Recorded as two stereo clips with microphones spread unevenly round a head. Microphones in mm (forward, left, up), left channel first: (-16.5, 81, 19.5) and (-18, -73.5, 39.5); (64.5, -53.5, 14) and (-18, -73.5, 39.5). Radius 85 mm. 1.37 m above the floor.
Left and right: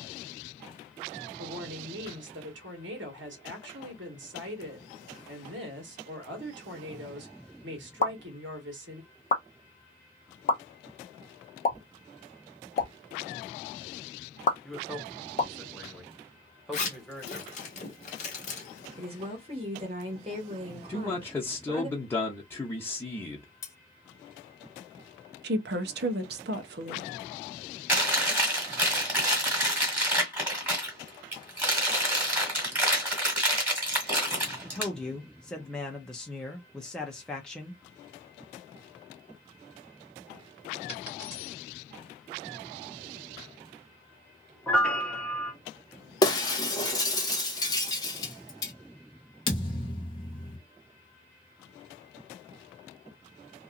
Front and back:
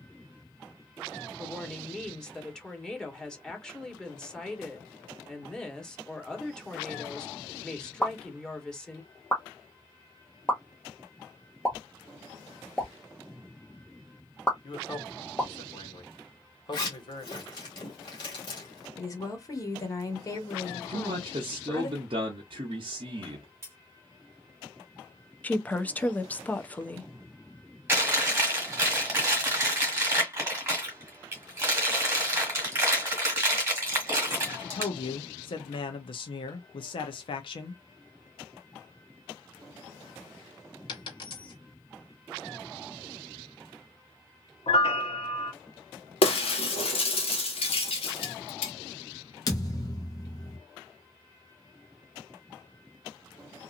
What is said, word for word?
The warning means that a tornado has actually been sighted, and this or other tornadoes may strike in your vicinity. You would help, said Langley. Helping me very much. It is well for you that I am favorably informed. Too much has still been done to recede. She pursed her lips thoughtfully. I told you, said the man of the sneer, with satisfaction.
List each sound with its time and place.
1.4 s a woman speaking: 70° right, 1.4 m
8.0 s a pop: 115° left, 0.5 m
14.6 s a man speaking: straight ahead, 1.3 m
16.7 s a zipper: 60° left, 1.1 m
19.0 s a woman speaking: 35° right, 1.4 m
20.9 s a man speaking: 155° left, 0.7 m
23.6 s cutlery clinking: 160° left, 0.8 m
25.4 s a woman speaking: 60° right, 0.6 m
27.9 s chewing: 155° right, 1.4 m
34.6 s a man speaking: 5° left, 0.5 m
40.9 s a dropped coin: 15° right, 1.9 m
44.7 s a piano: 5° left, 0.9 m
46.2 s breaking glass: 20° left, 0.6 m
49.5 s a thud: 50° left, 0.7 m